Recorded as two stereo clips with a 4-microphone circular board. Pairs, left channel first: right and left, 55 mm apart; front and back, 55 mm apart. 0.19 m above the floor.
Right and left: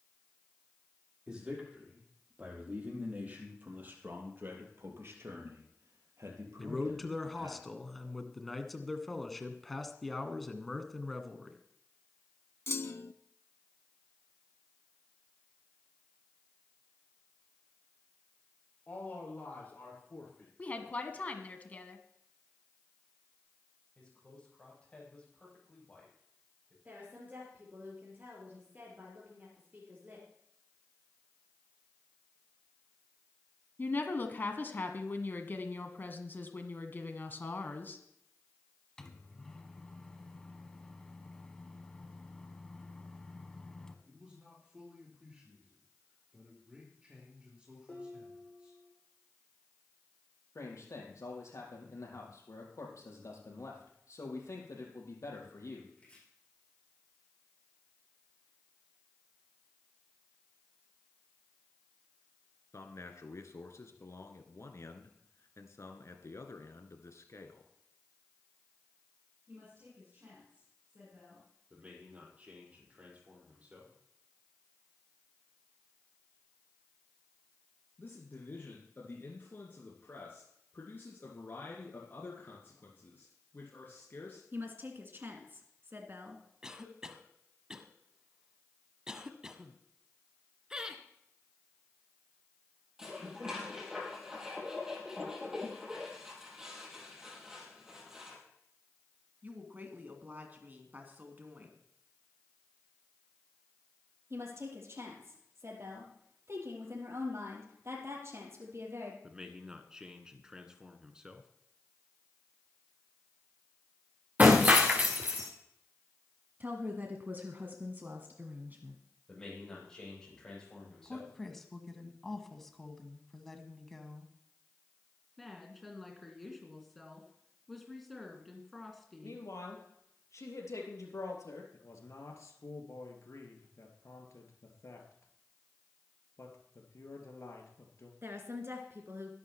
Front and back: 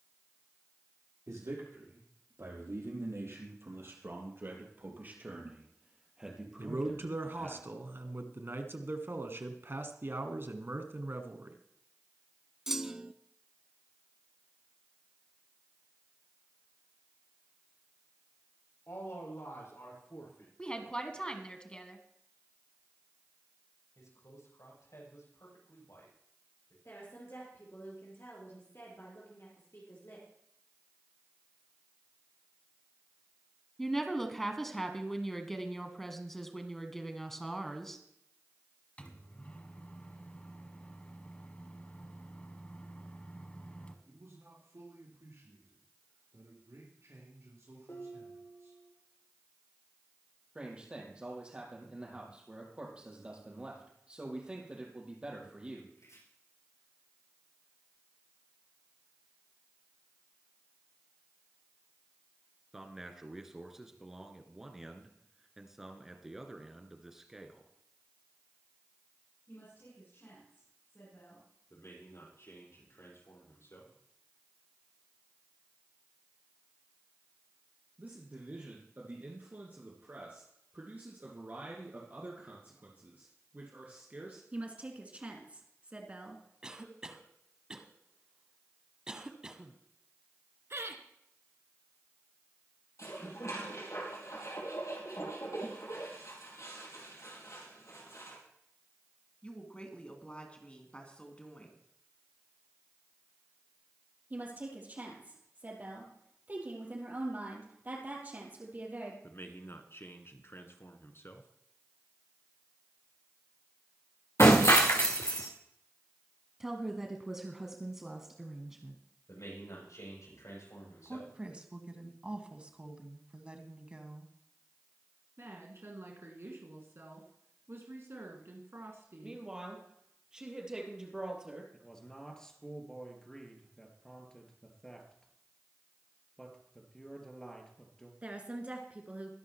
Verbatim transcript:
His victory, by relieving the nation from the strong dread of Popish tyranny, had deprived. They rode to their hostel, and with the knights of their fellowship passed the hours in mirth and revelry. All our lives are forfeit. We had quite a time there together. His close-cropped head was perfectly white. His there are some deaf people who can tell what is said by looking at the speaker's lip. You never look half as happy when you are getting your presents as when you are giving us ours. It was not fully appreciated, but a great change in social standards. Strange things always happen in the house where a corpse has thus been left, so we think that it will be better for you. Some natural resources belong at one end and some at the other end of this scale. He must take his chance, said Belle. But may he not change and transform himself? This division of the influence of the press produces a variety of other consequences, which are scarce. He must take his chance, said Belle. You will greatly oblige me by so doing. He must take his chance, said Belle, thinking within her own mind that that chance would be a very... But may he not change and transform himself? Tell her that it was her husband's last arrangement. But may he not change and transform himself? Poor Pris will get an awful scolding for letting me go. Madge, unlike her usual self, was reserved and frosty. Meanwhile, she had taken Gibraltar. It was not schoolboy greed that prompted the theft, but the pure delight of doing. There are some deaf people who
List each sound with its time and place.
1.3 s a man speaking: 165° left, 6.5 m; by 7.6 s 80° left, 3.5 m
6.6 s a man speaking: 175° right, 1.5 m
12.7 s a clunk: 100° right, 0.5 m
18.9 s a man speaking: 30° right, 7 m
20.6 s a woman speaking: 55° right, 1.5 m
23.9 s a man speaking: 15° right, 9.5 m
26.9 s a woman speaking: 35° left, 4.5 m
33.8 s a woman speaking: 80° right, 1.4 m
39.0 s a microwave: 25° right, 1.3 m
44.0 s a man speaking: 160° left, 4 m
47.9 s dishes clattering: 20° right, 8.5 m
50.5 s a man speaking: 110° right, 5 m
56.0 s chopping: 15° right, 9 m
62.7 s a man speaking: 100° right, 2 m
69.5 s a woman speaking: 45° left, 8.5 m
71.7 s a man speaking: 30° left, 6 m
78.0 s a man speaking: 130° right, 2.5 m
84.5 s a woman speaking: 125° left, 2.5 m
86.6 s a cough: 140° left, 1.1 m
90.7 s laughter: 165° left, 1.9 m
93.0 s dishes clattering: 10° left, 4.5 m
99.4 s a woman speaking: 55° left, 2 m
104.3 s a woman speaking: 125° left, 5 m
109.2 s a man speaking: 15° left, 1.8 m
114.4 s breaking glass: 30° left, 2.5 m
116.6 s a woman speaking: 105° left, 1.3 m
119.3 s a man speaking: 10° right, 8 m
121.0 s a woman speaking: 165° right, 1.7 m
125.4 s a woman speaking: straight behind, 2.5 m
129.2 s a woman speaking: 105° right, 4 m
131.7 s a man speaking: 75° right, 3.5 m
138.2 s a woman speaking: 120° left, 2.5 m